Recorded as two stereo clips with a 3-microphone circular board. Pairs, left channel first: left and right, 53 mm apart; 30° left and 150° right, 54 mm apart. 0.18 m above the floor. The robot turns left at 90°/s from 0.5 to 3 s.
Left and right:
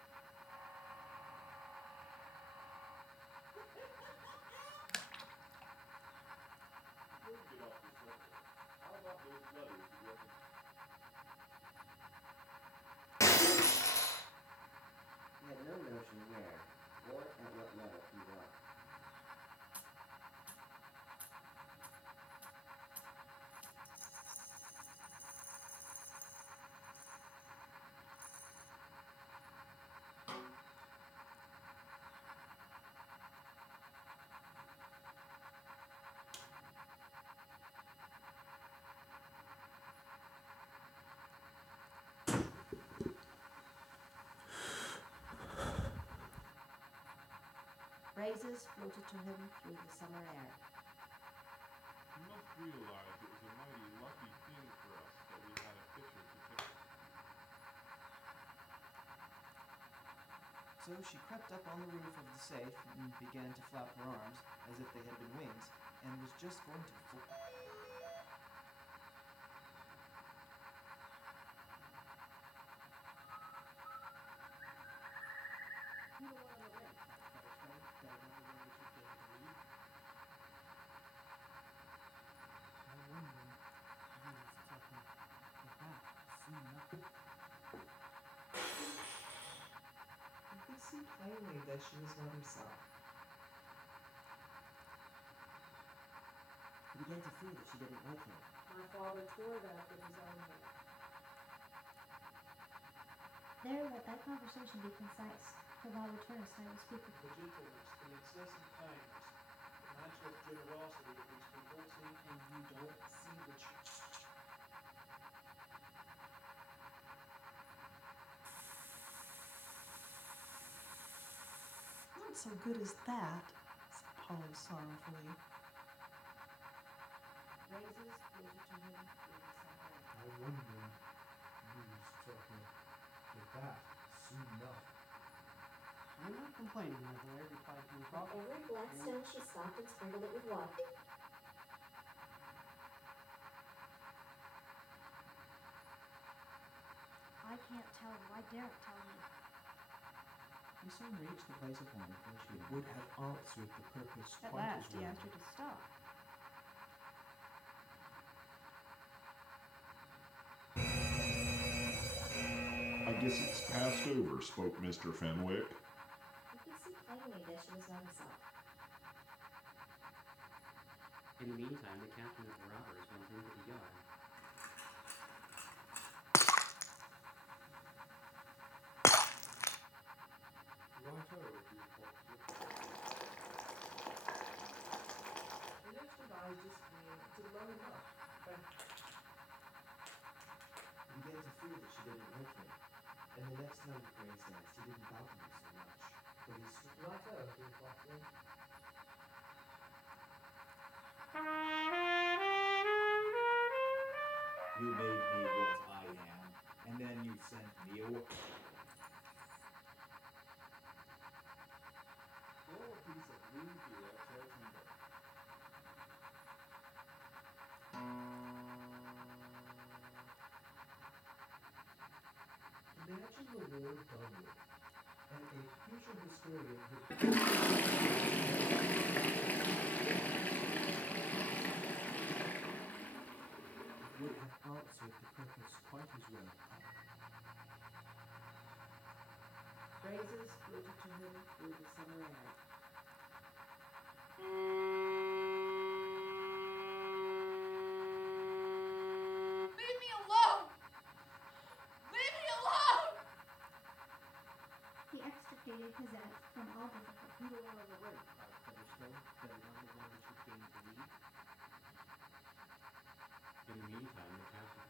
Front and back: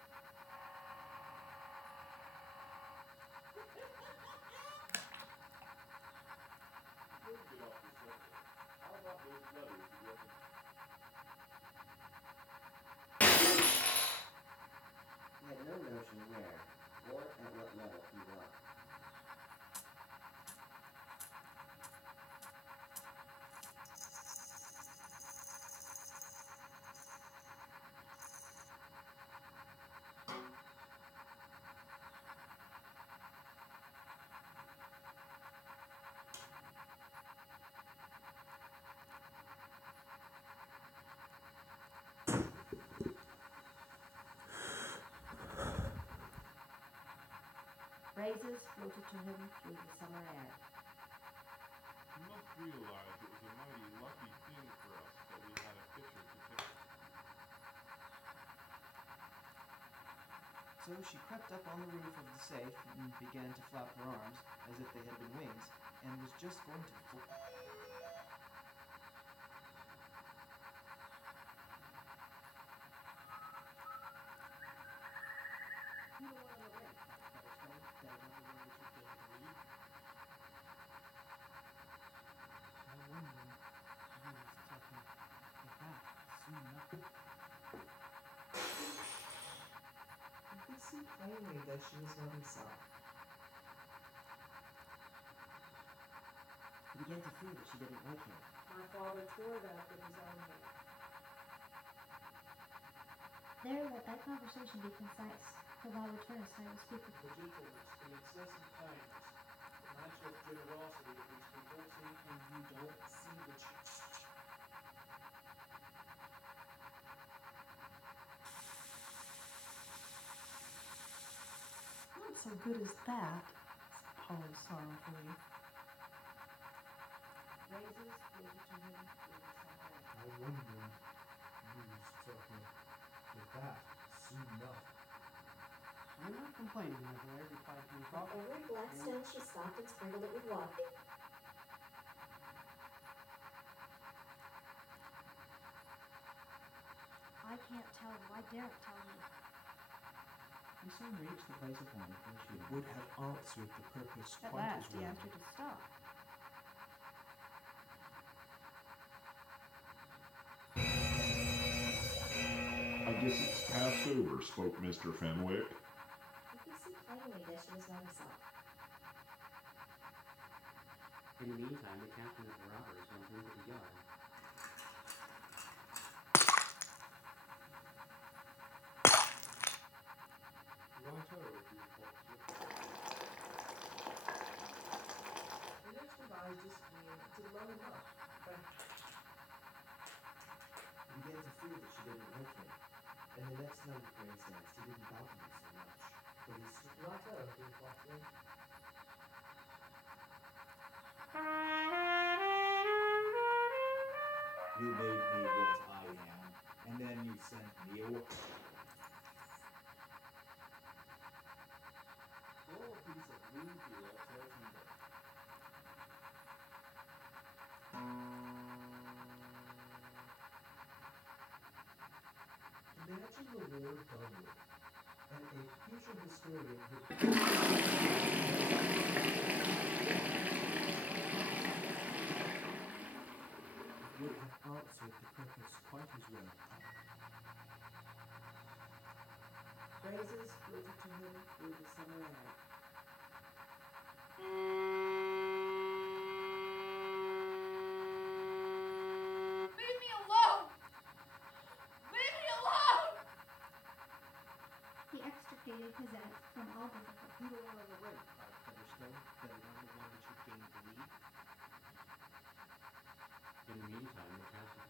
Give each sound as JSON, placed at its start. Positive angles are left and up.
{"t": 3.5, "sound": "laughter", "azimuth_deg": 150, "distance_m": 4.0}
{"t": 4.9, "sound": "a splash", "azimuth_deg": 170, "distance_m": 0.8}
{"t": 7.1, "sound": "a man speaking", "azimuth_deg": -155, "distance_m": 5.0}
{"t": 13.2, "sound": "breaking glass", "azimuth_deg": 90, "distance_m": 1.8}
{"t": 15.4, "sound": "a man speaking", "azimuth_deg": 20, "distance_m": 2.5}
{"t": 19.7, "sound": "a dropped coin", "azimuth_deg": -75, "distance_m": 0.7}
{"t": 23.9, "sound": "a rattle", "azimuth_deg": 35, "distance_m": 0.7}
{"t": 30.3, "sound": "a snare drum", "azimuth_deg": -150, "distance_m": 5.5}
{"t": 36.3, "sound": "a snare drum", "azimuth_deg": -175, "distance_m": 2.0}
{"t": 42.3, "sound": "breathing", "azimuth_deg": 180, "distance_m": 0.6}
{"t": 48.2, "sound": "a woman speaking", "azimuth_deg": 175, "distance_m": 1.5}
{"t": 52.1, "sound": "a man speaking", "azimuth_deg": 55, "distance_m": 1.2}
{"t": 55.6, "sound": "a clap", "azimuth_deg": 150, "distance_m": 1.1}
{"t": 60.8, "sound": "a man speaking", "azimuth_deg": 165, "distance_m": 1.3}
{"t": 67.3, "sound": "a doorbell", "azimuth_deg": 175, "distance_m": 6.0}
{"t": 73.2, "sound": "a bird", "azimuth_deg": 55, "distance_m": 3.5}
{"t": 76.2, "sound": "a man speaking", "azimuth_deg": -45, "distance_m": 1.6}
{"t": 82.9, "sound": "a man speaking", "azimuth_deg": -90, "distance_m": 1.5}
{"t": 86.9, "sound": "footsteps", "azimuth_deg": 130, "distance_m": 1.6}
{"t": 88.5, "sound": "breaking glass", "azimuth_deg": -145, "distance_m": 4.0}
{"t": 90.5, "sound": "a woman speaking", "azimuth_deg": 170, "distance_m": 4.5}
{"t": 96.9, "sound": "a man speaking", "azimuth_deg": -85, "distance_m": 1.5}
{"t": 98.7, "sound": "a woman speaking", "azimuth_deg": 70, "distance_m": 3.5}
{"t": 103.6, "sound": "a woman speaking", "azimuth_deg": -120, "distance_m": 1.1}
{"t": 107.2, "sound": "a man speaking", "azimuth_deg": 165, "distance_m": 7.0}
{"t": 112.2, "sound": "a woman speaking", "azimuth_deg": -155, "distance_m": 4.0}
{"t": 113.8, "sound": "a camera shutter", "azimuth_deg": -170, "distance_m": 5.0}
{"t": 118.5, "sound": "frying", "azimuth_deg": -50, "distance_m": 1.2}
{"t": 122.2, "sound": "a woman speaking", "azimuth_deg": 0, "distance_m": 1.2}
{"t": 127.7, "sound": "a woman speaking", "azimuth_deg": 5, "distance_m": 1.5}
{"t": 130.1, "sound": "a man speaking", "azimuth_deg": -160, "distance_m": 3.5}
{"t": 136.2, "sound": "a man speaking", "azimuth_deg": -140, "distance_m": 1.3}
{"t": 138.1, "sound": "a woman speaking", "azimuth_deg": -155, "distance_m": 6.5}
{"t": 140.8, "sound": "a cowbell", "azimuth_deg": 160, "distance_m": 0.7}
{"t": 147.4, "sound": "a woman speaking", "azimuth_deg": 60, "distance_m": 1.0}
{"t": 150.8, "sound": "a man speaking", "azimuth_deg": 180, "distance_m": 1.7}
{"t": 152.5, "sound": "a man speaking", "azimuth_deg": 85, "distance_m": 1.5}
{"t": 154.4, "sound": "a woman speaking", "azimuth_deg": -130, "distance_m": 1.1}
{"t": 160.8, "sound": "a fire alarm", "azimuth_deg": 75, "distance_m": 3.0}
{"t": 163.1, "sound": "a man speaking", "azimuth_deg": 175, "distance_m": 1.0}
{"t": 166.5, "sound": "a woman speaking", "azimuth_deg": -155, "distance_m": 6.0}
{"t": 171.4, "sound": "a man speaking", "azimuth_deg": -175, "distance_m": 2.5}
{"t": 174.4, "sound": "a dropped coin", "azimuth_deg": 45, "distance_m": 1.5}
{"t": 176.3, "sound": "breaking glass", "azimuth_deg": 65, "distance_m": 0.5}
{"t": 181.0, "sound": "a man speaking", "azimuth_deg": 135, "distance_m": 3.0}
{"t": 182.5, "sound": "boiling", "azimuth_deg": 150, "distance_m": 1.4}
{"t": 185.8, "sound": "a woman speaking", "azimuth_deg": -145, "distance_m": 5.0}
{"t": 188.7, "sound": "tapping", "azimuth_deg": -175, "distance_m": 5.5}
{"t": 191.1, "sound": "a man speaking", "azimuth_deg": 155, "distance_m": 5.0}
{"t": 197.0, "sound": "a man speaking", "azimuth_deg": -145, "distance_m": 4.5}
{"t": 201.3, "sound": "a trumpet", "azimuth_deg": 165, "distance_m": 0.9}
{"t": 204.8, "sound": "a man speaking", "azimuth_deg": -145, "distance_m": 4.0}
{"t": 208.3, "sound": "a gunshot", "azimuth_deg": -140, "distance_m": 1.2}
{"t": 212.7, "sound": "a man speaking", "azimuth_deg": 165, "distance_m": 5.5}
{"t": 217.9, "sound": "a guitar", "azimuth_deg": 175, "distance_m": 1.6}
{"t": 223.0, "sound": "a man speaking", "azimuth_deg": -135, "distance_m": 4.0}
{"t": 227.1, "sound": "a toilet flushing", "azimuth_deg": 145, "distance_m": 1.4}
{"t": 234.0, "sound": "a man speaking", "azimuth_deg": -125, "distance_m": 1.9}
{"t": 236.7, "sound": "a microwave", "azimuth_deg": -45, "distance_m": 1.2}
{"t": 240.0, "sound": "a woman speaking", "azimuth_deg": -155, "distance_m": 2.5}
{"t": 244.4, "sound": "a violin", "azimuth_deg": -90, "distance_m": 0.9}
{"t": 249.8, "sound": "a shout", "azimuth_deg": 10, "distance_m": 1.8}
{"t": 255.1, "sound": "a woman speaking", "azimuth_deg": 65, "distance_m": 3.5}
{"t": 257.4, "sound": "a man speaking", "azimuth_deg": -60, "distance_m": 1.4}
{"t": 263.7, "sound": "a man speaking", "azimuth_deg": 160, "distance_m": 3.5}